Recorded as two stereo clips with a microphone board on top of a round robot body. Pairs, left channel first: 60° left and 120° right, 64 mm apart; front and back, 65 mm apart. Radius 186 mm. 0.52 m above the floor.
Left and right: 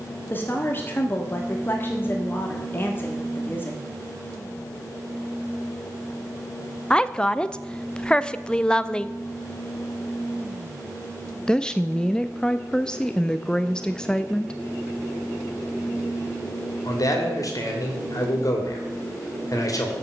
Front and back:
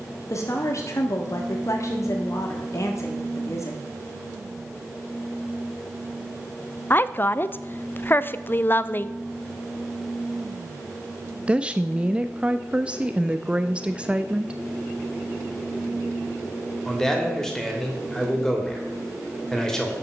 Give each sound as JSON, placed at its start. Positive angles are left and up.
{"t": 0.3, "sound": "a woman speaking", "azimuth_deg": 10, "distance_m": 1.7}
{"t": 6.9, "sound": "a woman speaking", "azimuth_deg": -5, "distance_m": 0.7}
{"t": 11.5, "sound": "a woman speaking", "azimuth_deg": 125, "distance_m": 0.7}
{"t": 16.9, "sound": "a man speaking", "azimuth_deg": 80, "distance_m": 3.0}